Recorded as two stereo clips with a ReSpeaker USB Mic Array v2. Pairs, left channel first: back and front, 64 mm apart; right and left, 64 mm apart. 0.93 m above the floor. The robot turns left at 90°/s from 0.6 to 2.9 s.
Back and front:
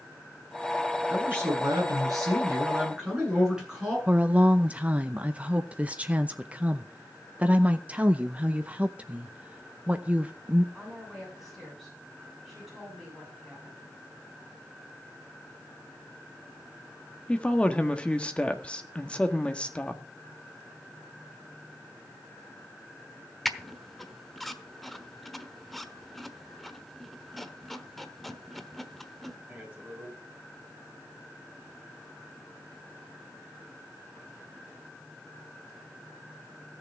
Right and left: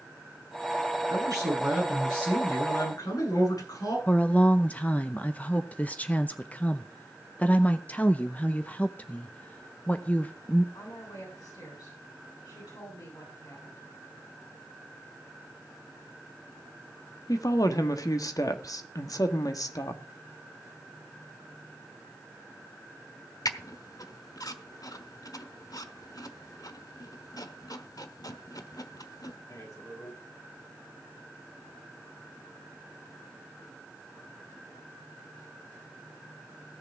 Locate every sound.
1.1 s a man speaking: 80° left, 9.5 m; by 4.0 s 80° right, 9.5 m
4.1 s a woman speaking: 50° right, 0.7 m
10.7 s a woman speaking: 90° right, 7.5 m
17.3 s a woman speaking: 110° right, 1.4 m
23.4 s a squeak: 95° right, 1.1 m
29.5 s a man speaking: 70° right, 5 m